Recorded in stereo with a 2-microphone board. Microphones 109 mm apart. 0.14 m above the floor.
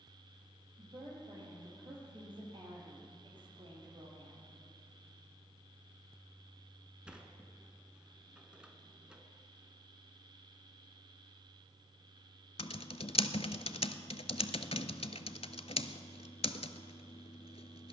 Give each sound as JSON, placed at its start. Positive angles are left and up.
{"t": 0.8, "sound": "a woman speaking", "side_deg": -45, "distance_m": 4.0}
{"t": 7.1, "sound": "a sliding door", "side_deg": -10, "distance_m": 1.1}
{"t": 12.6, "sound": "typing on a keyboard", "side_deg": 65, "distance_m": 0.5}